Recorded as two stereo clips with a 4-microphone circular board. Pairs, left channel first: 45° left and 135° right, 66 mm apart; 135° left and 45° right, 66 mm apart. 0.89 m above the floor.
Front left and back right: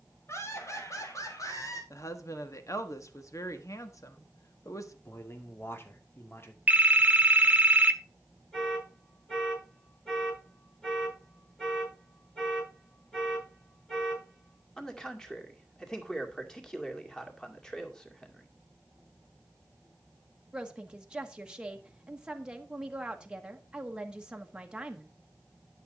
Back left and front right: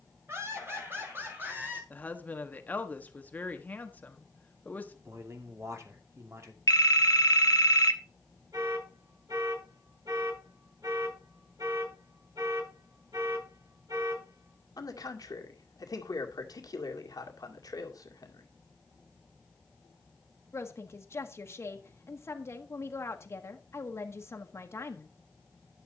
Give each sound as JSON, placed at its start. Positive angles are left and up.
{"t": 0.3, "sound": "laughter", "azimuth_deg": 5, "distance_m": 4.0}
{"t": 1.9, "sound": "a woman speaking", "azimuth_deg": 75, "distance_m": 1.4}
{"t": 5.0, "sound": "a man speaking", "azimuth_deg": -5, "distance_m": 2.5}
{"t": 6.7, "sound": "a phone ringing", "azimuth_deg": 160, "distance_m": 1.0}
{"t": 8.5, "sound": "an alarm", "azimuth_deg": -35, "distance_m": 9.5}
{"t": 14.8, "sound": "a man speaking", "azimuth_deg": 125, "distance_m": 2.0}
{"t": 20.5, "sound": "a woman speaking", "azimuth_deg": 155, "distance_m": 1.1}